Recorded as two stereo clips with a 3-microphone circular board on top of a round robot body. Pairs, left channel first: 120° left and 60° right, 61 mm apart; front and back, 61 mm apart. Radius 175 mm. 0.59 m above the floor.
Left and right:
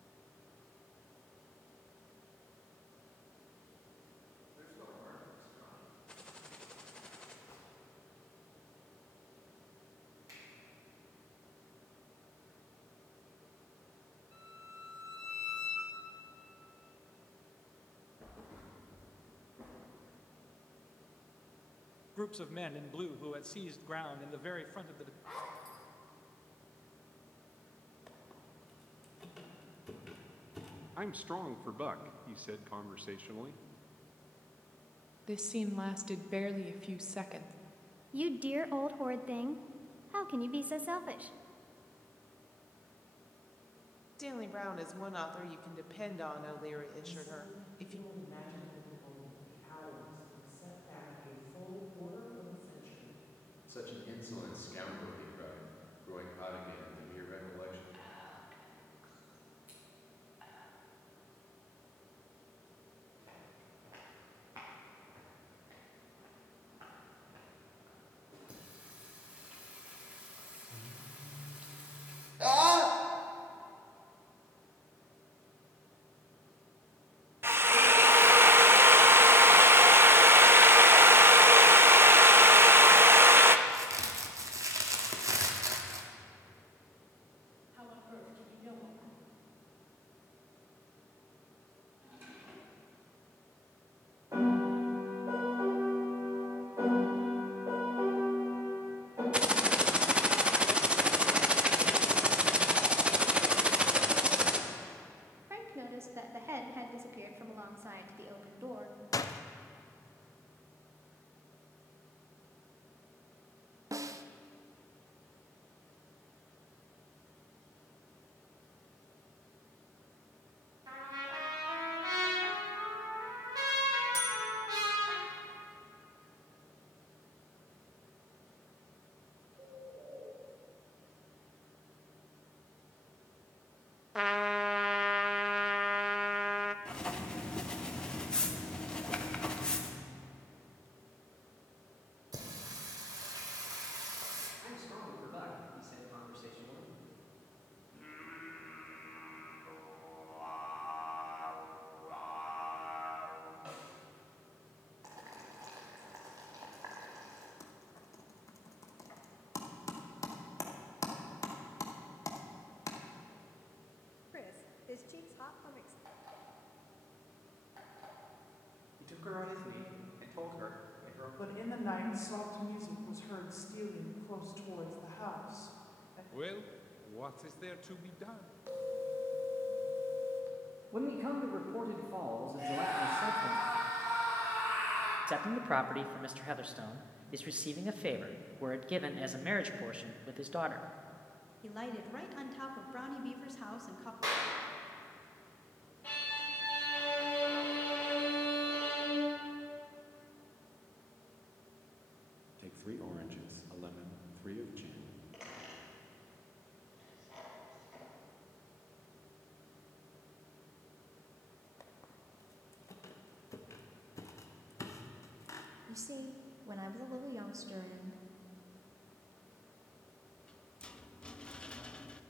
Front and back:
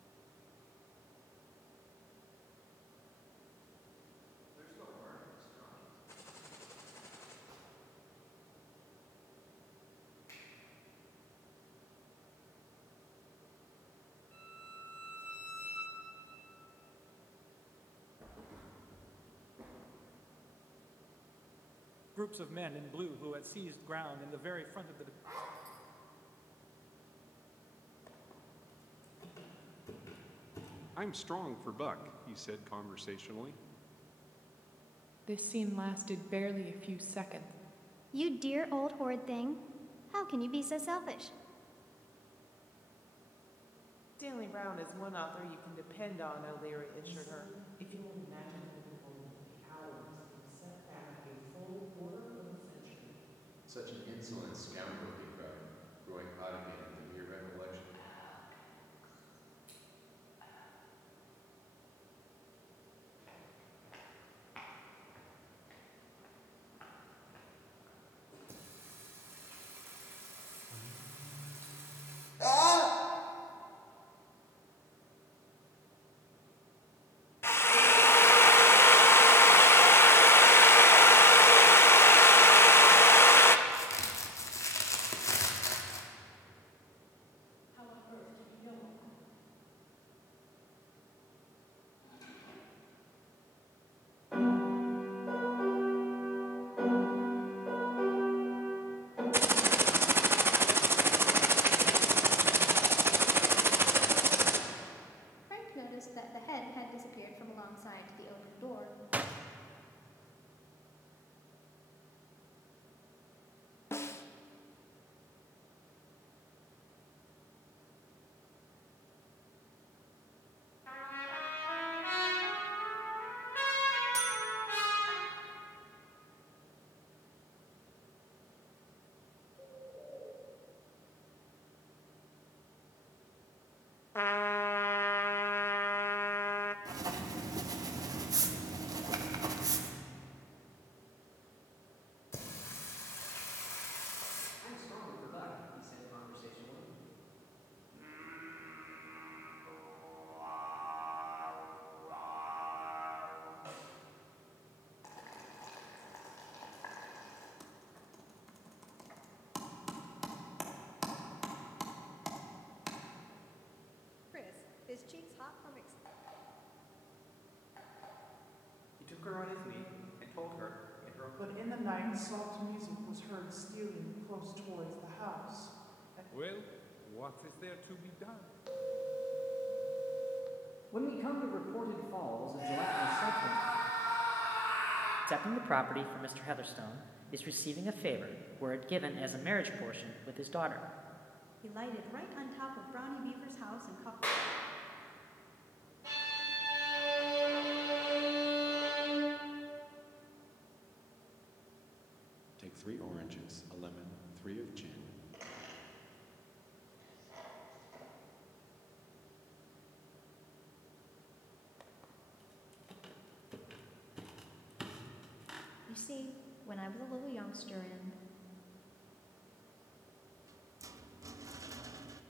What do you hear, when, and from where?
4.5 s a man speaking: 110° right, 4 m
6.1 s typing on a keyboard: 45° left, 0.7 m
7.5 s a gunshot: 165° left, 1.7 m
10.3 s a finger snap: 40° right, 5 m
14.3 s a violin: 55° right, 2.5 m
18.2 s a thud: 125° right, 3 m
22.2 s a man speaking: 175° right, 0.6 m
25.2 s a zipper: 155° right, 1.9 m
28.1 s a squeak: 25° left, 1.7 m
31.0 s a man speaking: 100° right, 0.6 m
35.3 s a woman speaking: 130° right, 0.7 m
38.1 s a woman speaking: 105° right, 0.6 m
44.2 s a woman speaking: 40° left, 0.9 m
47.0 s a woman speaking: 160° left, 3.5 m
53.7 s a man speaking: 170° left, 2.5 m
57.9 s whispering: 10° left, 2.5 m
59.7 s scissors: 120° right, 4.5 m
63.2 s footsteps: 90° right, 5 m; by 68.5 s 50° right, 2.5 m
68.5 s singing: 130° right, 1.4 m
72.4 s a scream: 5° right, 1.1 m
77.4 s a drill: 30° right, 0.7 m
83.7 s a crack: 35° right, 1.1 m
87.7 s a woman speaking: 5° right, 4.5 m
92.0 s a drawer: 5° right, 2.5 m
94.3 s a piano: 95° right, 4 m
99.3 s typing on a keyboard: 130° right, 0.7 m
105.5 s a woman speaking: 20° right, 1.2 m
109.1 s a door slam: 115° left, 0.6 m
113.9 s a snare drum: 45° right, 0.6 m
120.9 s a trumpet: 60° right, 2 m
124.1 s a buzzer: 155° left, 1.6 m
129.6 s a bird: 65° right, 3 m
134.2 s a trumpet: 20° left, 0.6 m
136.8 s writing: 165° right, 0.5 m
142.3 s singing: 45° right, 1.1 m
144.6 s a man speaking: 45° right, 4 m
147.9 s singing: 160° right, 1.5 m
153.7 s a snare drum: 130° right, 0.6 m
155.0 s boiling: 35° right, 0.7 m
157.6 s typing on a keyboard: 90° left, 0.9 m
164.3 s a woman speaking: 90° left, 0.9 m
166.1 s an alarm clock: 50° right, 3 m
169.0 s a man speaking: 55° right, 1.8 m
171.4 s a woman speaking: 155° left, 1.8 m
176.3 s a man speaking: 45° left, 0.7 m
178.7 s a phone ringing: 105° right, 1.4 m
180.9 s a man speaking: 25° right, 1.0 m
182.6 s a scream: 25° right, 4 m
185.3 s a man speaking: 125° right, 0.8 m
191.6 s a woman speaking: 155° right, 1.4 m
194.2 s a clap: 60° right, 3 m
196.0 s a violin: straight behind, 2 m
202.6 s a man speaking: 95° right, 1.2 m
205.3 s a squeak: 140° right, 2.5 m
211.8 s a squeak: 100° left, 1.0 m
215.9 s a woman speaking: 70° right, 1.0 m
220.3 s a rattle: 170° right, 0.5 m